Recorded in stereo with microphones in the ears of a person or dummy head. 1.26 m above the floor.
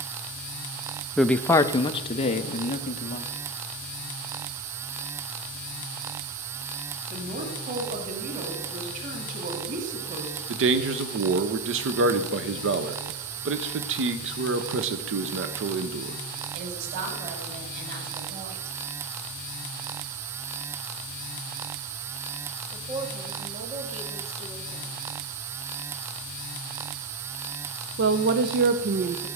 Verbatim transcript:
It would be far too much today if there's nothing to watch. The North Pole of the needle was turned to what we suppose. The dangers of war were disregarded by his valor, but its fatigues were oppressive to his natural endurance. It is a stock argument and not to the point. Before him, a noble gateway stood open. Well, what is your opinion?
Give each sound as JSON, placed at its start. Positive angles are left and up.
{"t": 1.2, "sound": "a man speaking", "side_deg": 0, "distance_m": 0.5}
{"t": 7.1, "sound": "a woman speaking", "side_deg": -45, "distance_m": 2.0}
{"t": 10.5, "sound": "a man speaking", "side_deg": -55, "distance_m": 0.6}
{"t": 16.5, "sound": "a woman speaking", "side_deg": -60, "distance_m": 5.5}
{"t": 22.7, "sound": "a woman speaking", "side_deg": -30, "distance_m": 3.0}
{"t": 28.0, "sound": "a woman speaking", "side_deg": -50, "distance_m": 0.6}